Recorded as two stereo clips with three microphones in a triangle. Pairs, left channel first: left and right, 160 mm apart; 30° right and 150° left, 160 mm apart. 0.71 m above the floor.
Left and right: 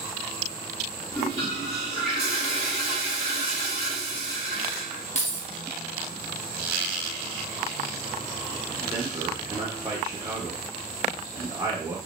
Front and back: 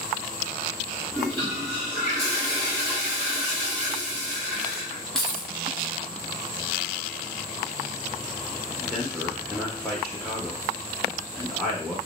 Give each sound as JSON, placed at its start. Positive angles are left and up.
{"t": 1.1, "sound": "a toilet flushing", "azimuth_deg": 80, "distance_m": 1.8}
{"t": 5.2, "sound": "keys jangling", "azimuth_deg": 55, "distance_m": 0.6}
{"t": 8.8, "sound": "a man speaking", "azimuth_deg": -110, "distance_m": 0.8}